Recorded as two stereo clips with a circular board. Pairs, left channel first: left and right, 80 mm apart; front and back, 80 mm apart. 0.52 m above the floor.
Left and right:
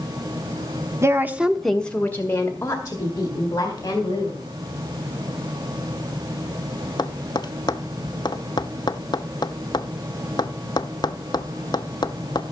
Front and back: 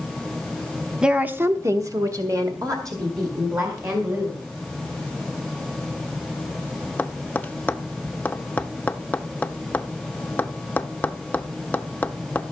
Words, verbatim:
There are some things for which a man ought to be beaten black and blue.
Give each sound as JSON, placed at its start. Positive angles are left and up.
{"t": 1.0, "sound": "a woman speaking", "azimuth_deg": -105, "distance_m": 1.1}
{"t": 7.0, "sound": "tapping", "azimuth_deg": 70, "distance_m": 0.7}